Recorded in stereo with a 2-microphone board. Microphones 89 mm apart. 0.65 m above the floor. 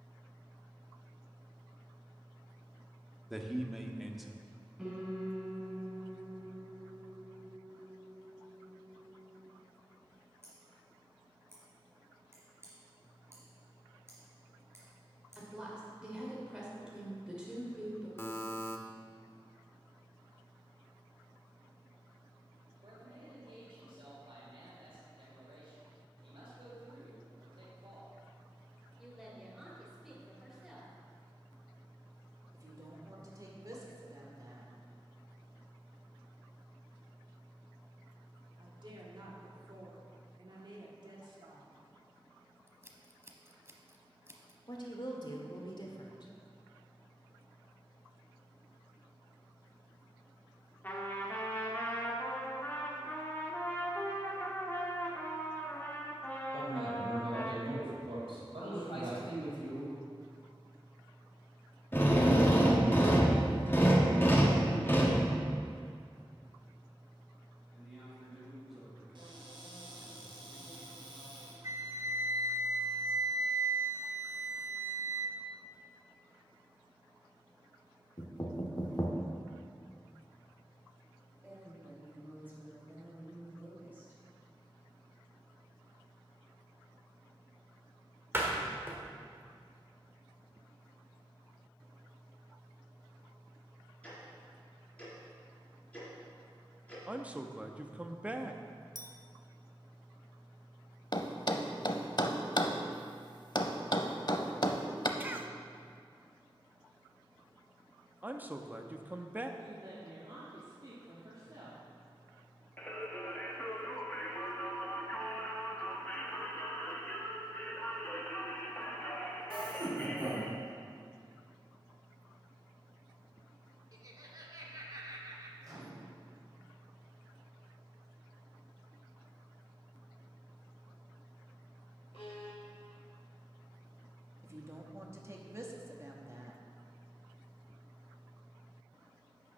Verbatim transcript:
that he may enter. At last, they had it pressed between the two big books. For a man to engage himself by a manifest declaration, he must go through or take fall. You let your auntie speak for herself. If you don't want to take risks about that, I dare not look forward, and I made a dead stop. What you will do will be different. I'm so glad you've come back. I'm so glad you've come back. Let your auntie speak for herself. If you don't want to take risks about that,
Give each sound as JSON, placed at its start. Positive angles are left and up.
{"t": 3.3, "sound": "a man speaking", "side_deg": -5, "distance_m": 0.8}
{"t": 4.8, "sound": "a piano", "side_deg": -5, "distance_m": 2.5}
{"t": 10.4, "sound": "scissors", "side_deg": -30, "distance_m": 3.0}
{"t": 15.3, "sound": "a woman speaking", "side_deg": -10, "distance_m": 2.5}
{"t": 18.2, "sound": "a buzzer", "side_deg": 25, "distance_m": 0.6}
{"t": 22.8, "sound": "a man speaking", "side_deg": -65, "distance_m": 2.5}
{"t": 29.0, "sound": "a woman speaking", "side_deg": 0, "distance_m": 1.7}
{"t": 32.5, "sound": "a woman speaking", "side_deg": -40, "distance_m": 1.7}
{"t": 38.6, "sound": "a woman speaking", "side_deg": -55, "distance_m": 1.8}
{"t": 42.7, "sound": "scissors", "side_deg": -30, "distance_m": 0.7}
{"t": 44.7, "sound": "a woman speaking", "side_deg": 55, "distance_m": 1.5}
{"t": 50.8, "sound": "a trumpet", "side_deg": 20, "distance_m": 1.3}
{"t": 56.5, "sound": "a man speaking", "side_deg": -75, "distance_m": 3.0}
{"t": 58.5, "sound": "a man speaking", "side_deg": 60, "distance_m": 3.0}
{"t": 61.9, "sound": "a drill", "side_deg": 20, "distance_m": 1.3}
{"t": 67.7, "sound": "a man speaking", "side_deg": 0, "distance_m": 4.0}
{"t": 69.2, "sound": "a cupboard door", "side_deg": -65, "distance_m": 2.0}
{"t": 71.6, "sound": "a flute", "side_deg": -35, "distance_m": 0.6}
{"t": 78.2, "sound": "knocking", "side_deg": 45, "distance_m": 1.0}
{"t": 81.4, "sound": "a woman speaking", "side_deg": -20, "distance_m": 3.5}
{"t": 88.3, "sound": "a door slam", "side_deg": -25, "distance_m": 1.4}
{"t": 94.0, "sound": "ticking", "side_deg": 15, "distance_m": 3.5}
{"t": 97.1, "sound": "a man speaking", "side_deg": -15, "distance_m": 0.5}
{"t": 99.0, "sound": "a clink", "side_deg": -45, "distance_m": 0.8}
{"t": 101.1, "sound": "a thud", "side_deg": 50, "distance_m": 0.6}
{"t": 105.2, "sound": "a cough", "side_deg": -20, "distance_m": 0.6}
{"t": 108.2, "sound": "a man speaking", "side_deg": -20, "distance_m": 0.6}
{"t": 109.6, "sound": "a woman speaking", "side_deg": -50, "distance_m": 1.5}
{"t": 112.8, "sound": "singing", "side_deg": 20, "distance_m": 1.1}
{"t": 119.5, "sound": "laughter", "side_deg": -70, "distance_m": 3.0}
{"t": 123.9, "sound": "laughter", "side_deg": -40, "distance_m": 1.3}
{"t": 125.6, "sound": "a microwave", "side_deg": -40, "distance_m": 3.0}
{"t": 132.1, "sound": "a violin", "side_deg": 75, "distance_m": 1.4}
{"t": 134.4, "sound": "a woman speaking", "side_deg": -30, "distance_m": 0.9}